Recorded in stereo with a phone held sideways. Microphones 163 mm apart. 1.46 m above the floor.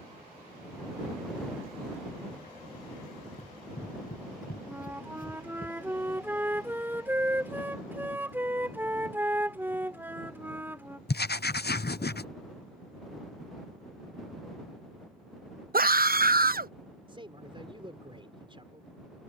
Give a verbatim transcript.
Say, Martha, you look great, he chuckled.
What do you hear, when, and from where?
3.4 s running footsteps: 50° left (ahead or behind); by 5.7 s 60° left (ahead or behind)
4.7 s a flute: 10° right (ahead or behind)
11.1 s writing: 80° left
15.7 s a scream: 65° right (ahead or behind)
17.1 s a man speaking: 30° right (ahead or behind)